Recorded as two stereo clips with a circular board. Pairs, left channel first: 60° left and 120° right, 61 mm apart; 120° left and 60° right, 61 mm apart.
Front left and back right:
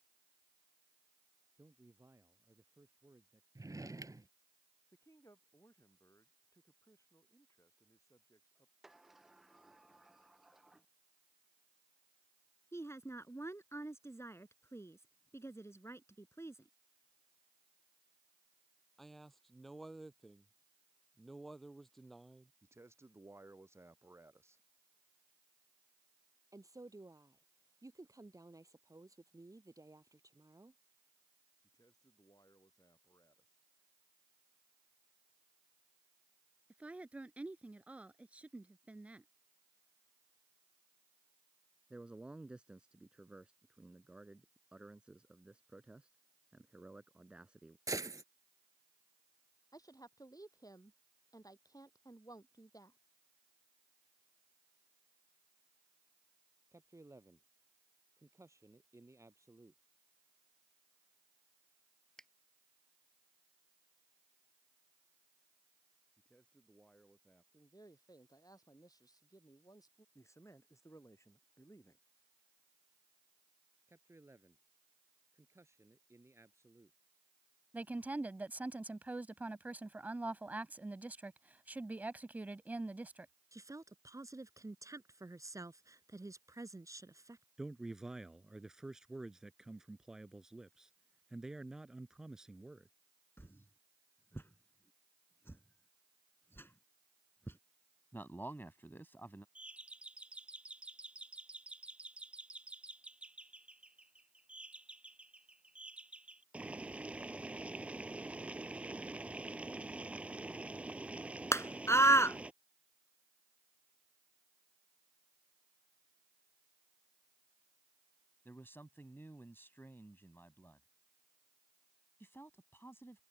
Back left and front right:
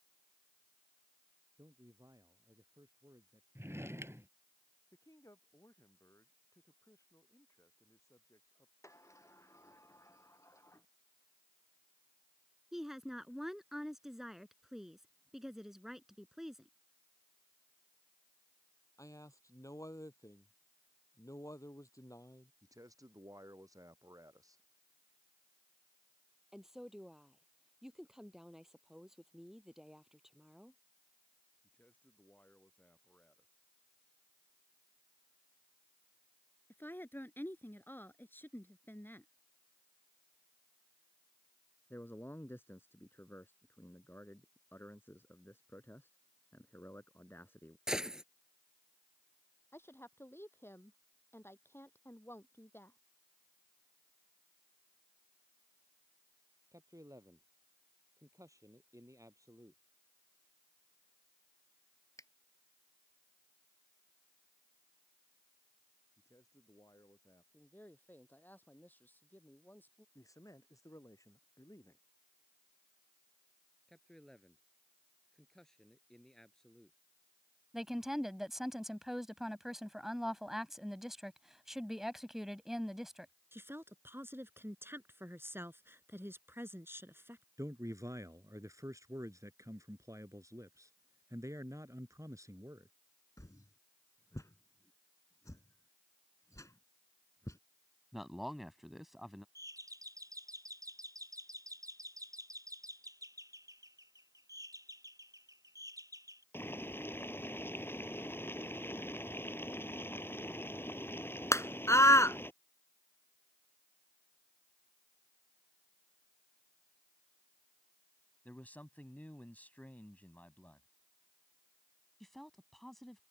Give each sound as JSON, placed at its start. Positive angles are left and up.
{"t": 1.6, "sound": "a man speaking", "azimuth_deg": -80}
{"t": 3.5, "sound": "a drawer", "azimuth_deg": -105}
{"t": 4.9, "sound": "a man speaking", "azimuth_deg": 90}
{"t": 8.8, "sound": "a sliding door", "azimuth_deg": 155}
{"t": 12.7, "sound": "a woman speaking", "azimuth_deg": 25}
{"t": 19.0, "sound": "a man speaking", "azimuth_deg": 145}
{"t": 22.6, "sound": "a man speaking", "azimuth_deg": -75}
{"t": 26.5, "sound": "a woman speaking", "azimuth_deg": -145}
{"t": 31.6, "sound": "a man speaking", "azimuth_deg": 55}
{"t": 36.7, "sound": "a woman speaking", "azimuth_deg": 170}
{"t": 41.9, "sound": "a man speaking", "azimuth_deg": 165}
{"t": 47.9, "sound": "a gunshot", "azimuth_deg": -140}
{"t": 49.7, "sound": "a woman speaking", "azimuth_deg": 70}
{"t": 56.7, "sound": "a man speaking", "azimuth_deg": -85}
{"t": 62.2, "sound": "a finger snap", "azimuth_deg": 140}
{"t": 66.2, "sound": "a man speaking", "azimuth_deg": 135}
{"t": 67.5, "sound": "a man speaking", "azimuth_deg": 60}
{"t": 70.2, "sound": "a man speaking", "azimuth_deg": 95}
{"t": 73.9, "sound": "a man speaking", "azimuth_deg": -160}
{"t": 77.7, "sound": "a woman speaking", "azimuth_deg": -140}
{"t": 83.5, "sound": "a woman speaking", "azimuth_deg": -105}
{"t": 87.6, "sound": "a man speaking", "azimuth_deg": -40}
{"t": 93.4, "sound": "a whoosh", "azimuth_deg": 105}
{"t": 98.1, "sound": "a man speaking", "azimuth_deg": 25}
{"t": 99.5, "sound": "a doorbell", "azimuth_deg": -50}
{"t": 106.5, "sound": "boiling", "azimuth_deg": 170}
{"t": 111.5, "sound": "a scream", "azimuth_deg": 95}
{"t": 118.5, "sound": "a man speaking", "azimuth_deg": 75}
{"t": 122.2, "sound": "a woman speaking", "azimuth_deg": 35}